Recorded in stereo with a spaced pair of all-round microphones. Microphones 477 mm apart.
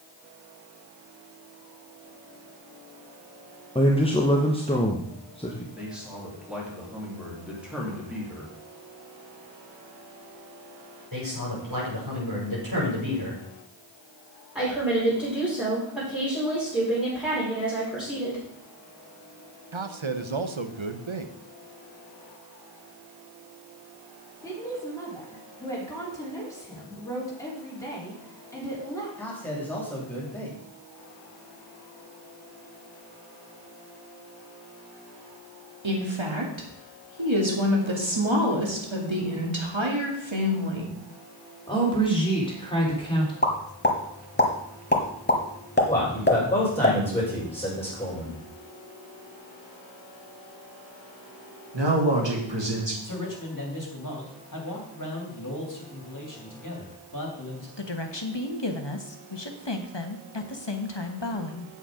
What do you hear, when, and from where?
3.8 s a man speaking: 10° left (ahead or behind), 1.0 m
5.8 s a man speaking: centre (ahead or behind), 3 m
11.1 s a man speaking: 45° right (ahead or behind), 6.5 m
14.6 s a woman speaking: centre (ahead or behind), 5 m
19.7 s a man speaking: 80° right, 0.9 m
24.4 s a woman speaking: 5° left (ahead or behind), 3.5 m
29.2 s a man speaking: 5° left (ahead or behind), 3.5 m
35.8 s a woman speaking: 75° right (ahead or behind), 2.5 m
41.7 s a woman speaking: 10° left (ahead or behind), 3.5 m
43.4 s a pop: 20° left (ahead or behind), 1.4 m
45.9 s a man speaking: 10° left (ahead or behind), 5 m
51.7 s a man speaking: 65° right (ahead or behind), 3 m
53.0 s a man speaking: 40° left (ahead or behind), 2.5 m
57.8 s a woman speaking: 65° left (ahead or behind), 1.3 m